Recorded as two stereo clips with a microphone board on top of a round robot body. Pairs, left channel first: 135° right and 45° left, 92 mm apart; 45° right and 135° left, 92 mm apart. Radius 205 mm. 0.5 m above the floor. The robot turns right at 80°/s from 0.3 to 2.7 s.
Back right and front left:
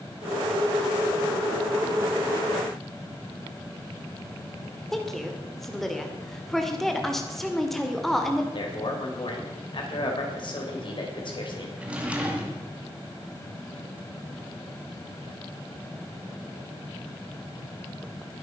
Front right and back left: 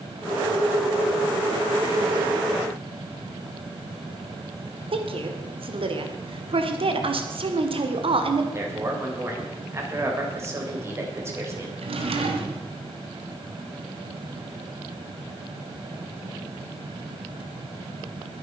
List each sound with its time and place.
4.9 s a woman speaking: 140° left, 2 m
8.5 s a man speaking: 165° right, 4 m
11.8 s a drawer: 120° left, 2 m